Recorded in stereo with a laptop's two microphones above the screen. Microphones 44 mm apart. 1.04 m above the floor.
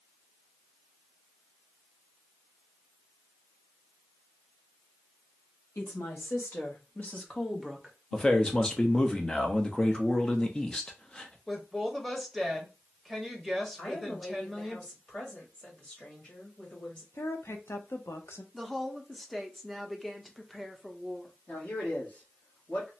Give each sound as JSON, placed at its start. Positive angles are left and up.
{"t": 5.8, "sound": "a woman speaking", "side_deg": 70, "distance_m": 1.5}
{"t": 8.1, "sound": "a man speaking", "side_deg": 20, "distance_m": 0.6}
{"t": 11.5, "sound": "a woman speaking", "side_deg": 0, "distance_m": 1.0}
{"t": 13.8, "sound": "a woman speaking", "side_deg": 35, "distance_m": 1.8}
{"t": 17.1, "sound": "a woman speaking", "side_deg": 70, "distance_m": 0.5}
{"t": 18.5, "sound": "a woman speaking", "side_deg": 0, "distance_m": 0.8}
{"t": 21.5, "sound": "a man speaking", "side_deg": 35, "distance_m": 1.3}